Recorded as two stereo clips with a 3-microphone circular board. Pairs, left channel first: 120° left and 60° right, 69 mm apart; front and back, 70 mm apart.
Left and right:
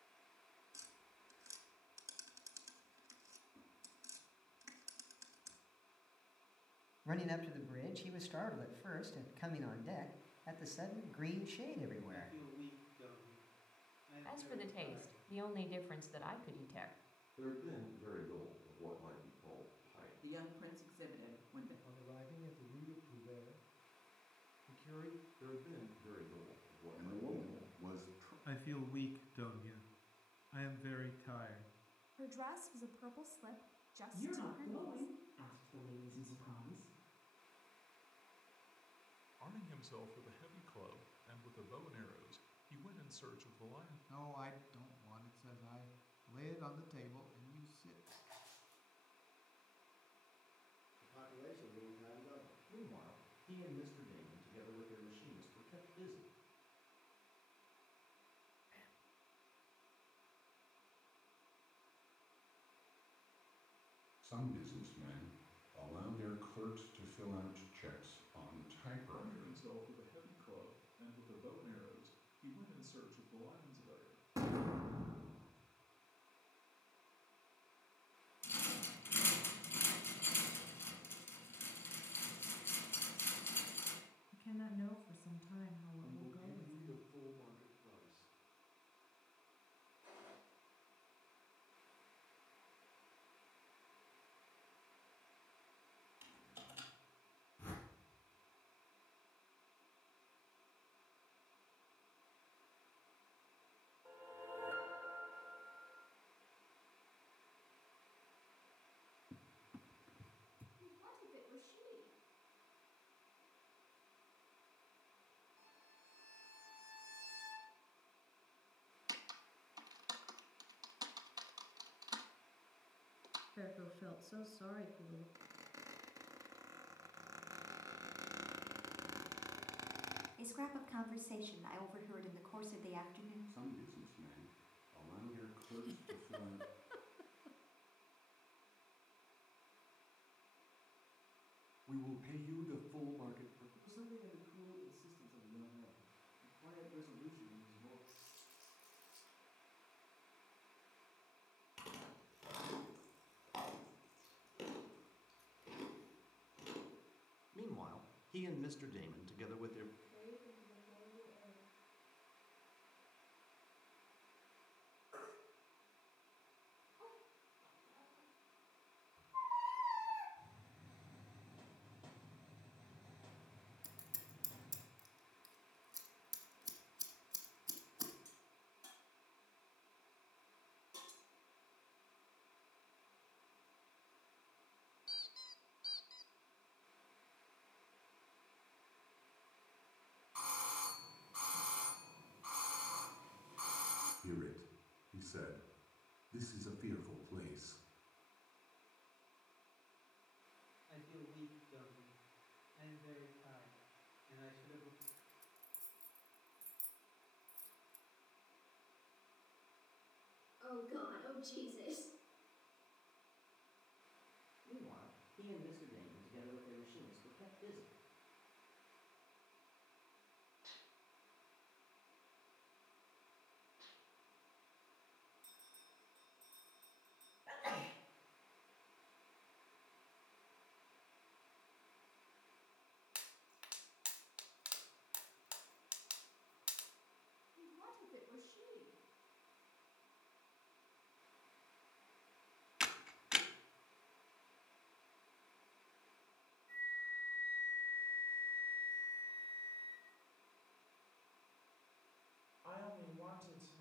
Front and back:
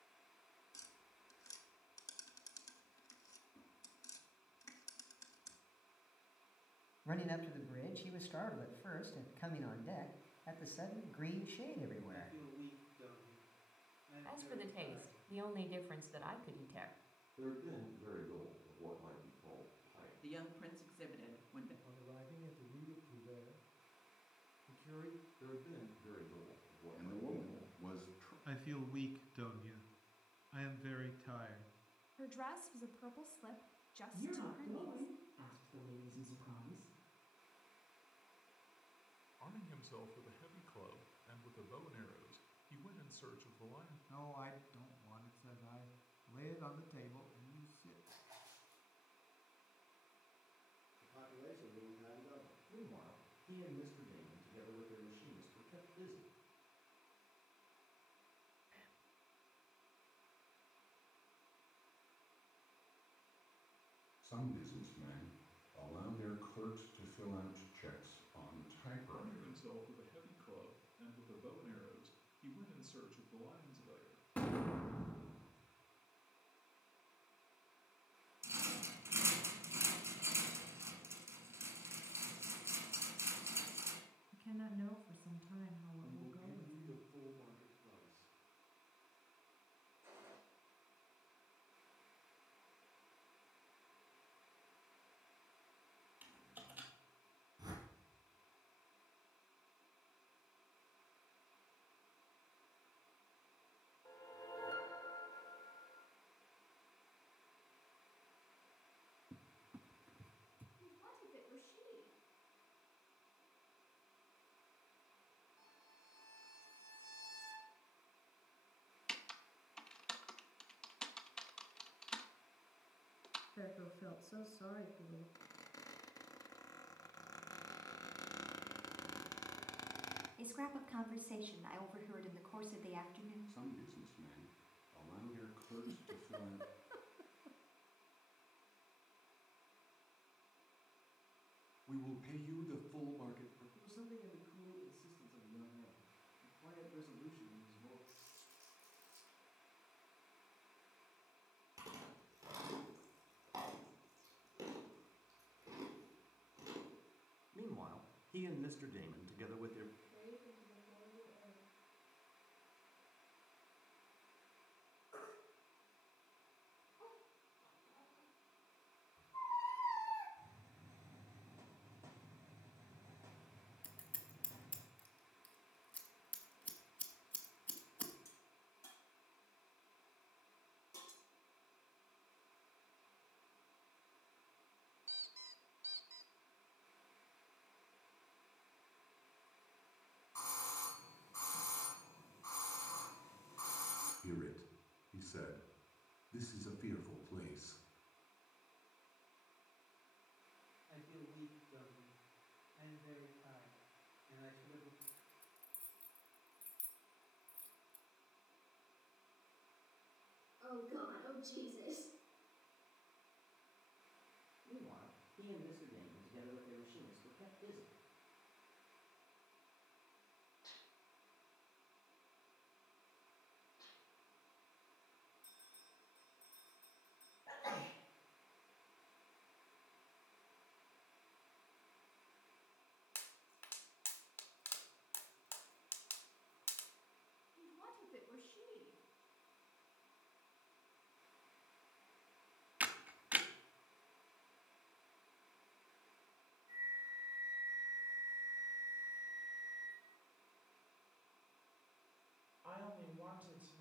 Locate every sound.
0.7 s tapping: 25° right, 1.2 m
7.0 s a man speaking: 20° left, 1.6 m
12.1 s a man speaking: 130° right, 4.5 m
14.2 s a woman speaking: 170° left, 1.2 m
17.4 s a man speaking: 145° right, 4.5 m
20.2 s a woman speaking: 80° right, 2.5 m
21.8 s a man speaking: 175° left, 1.1 m
25.4 s a man speaking: 25° right, 1.9 m
26.9 s a man speaking: 70° right, 2.5 m
28.4 s a man speaking: 120° left, 1.1 m
32.2 s a woman speaking: 70° right, 1.3 m
34.1 s a woman speaking: 175° right, 5.5 m
39.4 s a man speaking: 15° left, 1.1 m
44.1 s a man speaking: 35° left, 1.3 m
48.1 s a splash: 155° right, 6 m
51.0 s a man speaking: 145° right, 3.5 m
52.7 s a man speaking: 155° right, 6 m
58.7 s whispering: 145° left, 1.0 m
64.2 s a man speaking: 15° right, 6 m
69.1 s a man speaking: 100° right, 3.5 m
74.4 s an explosion: 65° right, 1.6 m
78.4 s a rattle: 165° left, 1.7 m
84.3 s a woman speaking: 145° left, 1.4 m
86.0 s a man speaking: 140° right, 6 m
90.0 s a gunshot: 130° right, 6 m
96.2 s typing on a keyboard: 120° right, 2 m
97.6 s a whoosh: 175° right, 4 m
104.0 s a whoosh: straight ahead, 1.5 m
109.3 s a cupboard door: 125° right, 0.6 m
110.8 s a woman speaking: 45° right, 3.5 m
115.6 s a violin: 25° right, 6 m
119.1 s typing on a keyboard: 80° right, 0.8 m
123.6 s a woman speaking: 25° left, 1.7 m
125.3 s a squeak: 30° right, 0.7 m
130.4 s a woman speaking: 120° right, 2 m
133.5 s a man speaking: 80° right, 1.3 m
135.6 s a giggle: 150° right, 1.1 m
141.9 s a man speaking: 65° right, 1.5 m
143.8 s a man speaking: 75° right, 3 m
148.1 s crumpling: 135° right, 6 m
151.8 s chewing: 150° right, 4 m
157.5 s a man speaking: 155° right, 1.3 m
160.0 s a woman speaking: 175° right, 6.5 m
165.1 s a baby crying: 15° right, 5.5 m
170.4 s a hiss: 140° right, 6.5 m
173.8 s scissors: 65° right, 1.6 m
178.2 s a crack: 35° right, 5.5 m
185.1 s a squeak: 135° left, 0.5 m
190.3 s a doorbell: 10° left, 2.5 m
194.2 s a man speaking: 35° right, 2.5 m
200.9 s a man speaking: 140° right, 6 m
205.0 s keys jangling: 65° right, 1.1 m
210.6 s a woman speaking: 150° right, 4 m
214.7 s a man speaking: 140° right, 4 m
220.6 s dishes clattering: 20° right, 5.5 m
225.4 s a bell: 155° right, 7.5 m
227.5 s a sneeze: straight ahead, 3.5 m
233.2 s a pop: straight ahead, 1.1 m
237.6 s a woman speaking: 65° right, 3 m
242.8 s a camera shutter: 135° right, 0.9 m
246.7 s a flute: 170° right, 5.5 m
252.6 s a woman speaking: 115° right, 5 m